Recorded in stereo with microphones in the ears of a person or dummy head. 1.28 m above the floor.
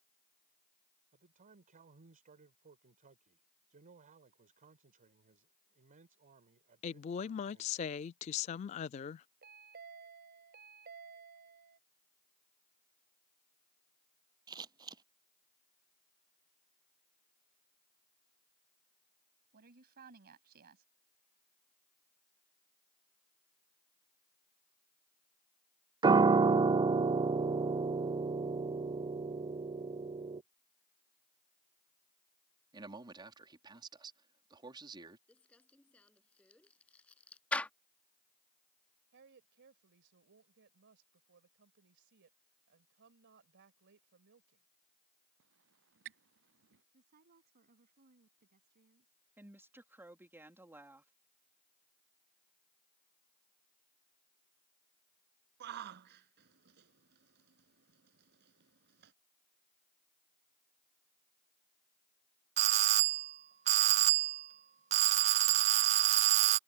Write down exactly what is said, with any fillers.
At the time Calhoun started for Kentucky, General Halleck was concentrating his immense army at A boy might say to some other, "What are you frowning at?" she asked. In a moment after he passed us, the horse's ears... Disgusting sound of food? Carry it carefully so it won't get mussed before the company see it, and come not back late for milking. The sidewalks were overflowing with pedestrians. And Mister Crow began to laugh. Fuck!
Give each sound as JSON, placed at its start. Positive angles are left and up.
{"t": 1.1, "sound": "a man speaking", "side_deg": -40}
{"t": 6.8, "sound": "a woman speaking", "side_deg": 30}
{"t": 9.4, "sound": "a chime", "side_deg": -55}
{"t": 14.5, "sound": "scissors", "side_deg": -25}
{"t": 19.5, "sound": "a woman speaking", "side_deg": -55}
{"t": 26.0, "sound": "a piano", "side_deg": -20}
{"t": 32.7, "sound": "a man speaking", "side_deg": -25}
{"t": 35.3, "sound": "crumpling", "side_deg": 5}
{"t": 37.5, "sound": "a door slam", "side_deg": 15}
{"t": 39.1, "sound": "a woman speaking", "side_deg": -65}
{"t": 45.4, "sound": "a squeak", "side_deg": -70}
{"t": 46.9, "sound": "a woman speaking", "side_deg": -50}
{"t": 49.4, "sound": "a woman speaking", "side_deg": -5}
{"t": 55.6, "sound": "a shout", "side_deg": -60}
{"t": 62.6, "sound": "a doorbell", "side_deg": -35}